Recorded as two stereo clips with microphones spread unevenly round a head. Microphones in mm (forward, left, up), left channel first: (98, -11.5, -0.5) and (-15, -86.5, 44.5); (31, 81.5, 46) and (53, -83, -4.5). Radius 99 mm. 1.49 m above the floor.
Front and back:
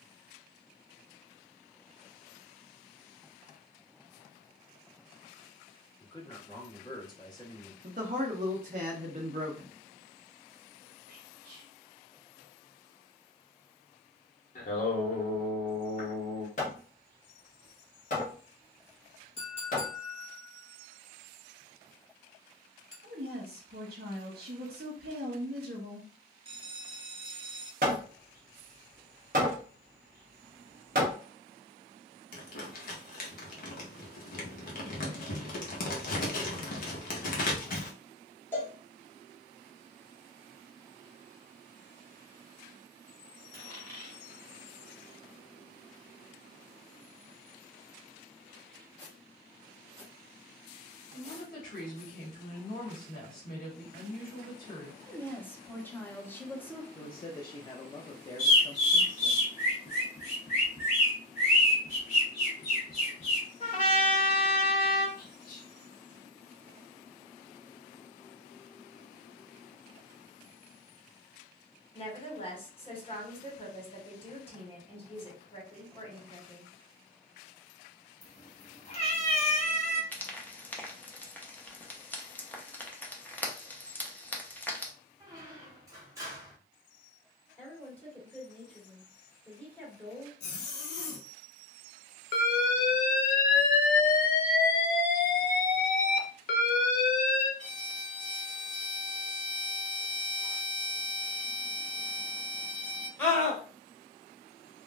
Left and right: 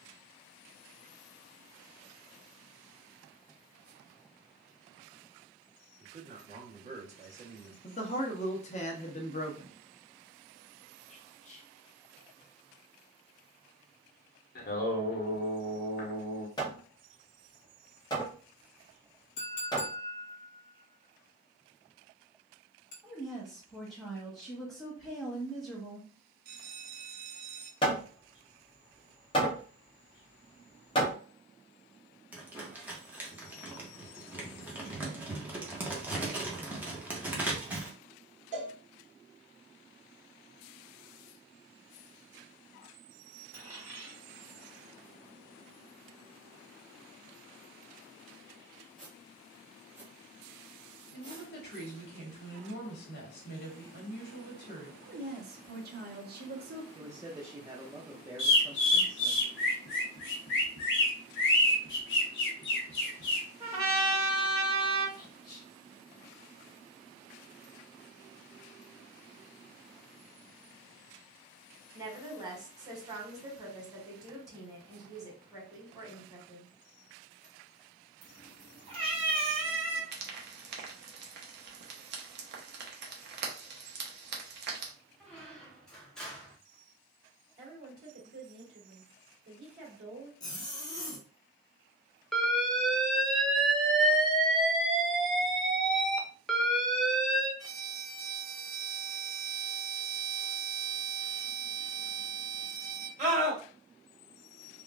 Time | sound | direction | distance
6.0 | a man speaking | 30° right | 1.5 m
7.8 | a man speaking | 155° left | 0.6 m
11.1 | whispering | 160° left | 0.7 m
14.6 | singing | 60° left | 1.0 m
16.6 | hammering | 85° left | 0.8 m
19.4 | a clink | 105° left | 0.9 m
23.0 | a woman speaking | 175° right | 0.9 m
26.4 | a bell | 85° right | 0.6 m
27.8 | hammering | 165° left | 0.6 m
32.3 | crumpling | 5° left | 1.0 m
38.5 | a cowbell | 40° right | 1.3 m
43.5 | a dropped coin | 175° right | 0.9 m
49.0 | footsteps | 125° left | 1.5 m
51.1 | a woman speaking | 85° left | 1.4 m
55.0 | a woman speaking | 45° right | 1.2 m
57.0 | a man speaking | 15° right | 0.6 m
58.4 | a bird | 90° left | 1.0 m
63.6 | a trumpet | 20° right | 1.9 m
65.2 | whispering | 60° left | 0.7 m
71.9 | a woman speaking | 15° right | 1.9 m
78.2 | a cat meowing | 15° right | 1.2 m
80.1 | frying | 50° right | 0.8 m
85.2 | a squeak | 170° left | 0.6 m
87.6 | a woman speaking | 50° right | 1.7 m
90.4 | a zipper | 45° left | 0.8 m
92.3 | an alarm | 30° left | 0.6 m
97.6 | a violin | 15° right | 1.8 m
103.2 | a scream | 40° right | 1.7 m